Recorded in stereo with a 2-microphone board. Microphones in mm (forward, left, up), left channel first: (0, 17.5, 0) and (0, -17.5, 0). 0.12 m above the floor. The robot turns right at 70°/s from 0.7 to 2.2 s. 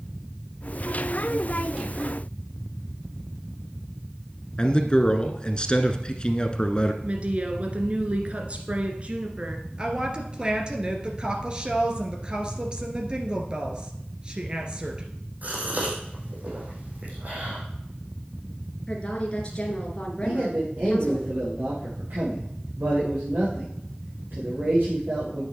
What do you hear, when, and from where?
4.6 s a man speaking: 25° left (ahead or behind), 1.2 m
7.0 s a woman speaking: 40° right (ahead or behind), 1.9 m
9.8 s a woman speaking: 25° right (ahead or behind), 1.9 m
15.4 s a gasp: 50° right (ahead or behind), 4 m
18.9 s a woman speaking: 30° left (ahead or behind), 2 m
20.2 s a man speaking: 60° right (ahead or behind), 5.5 m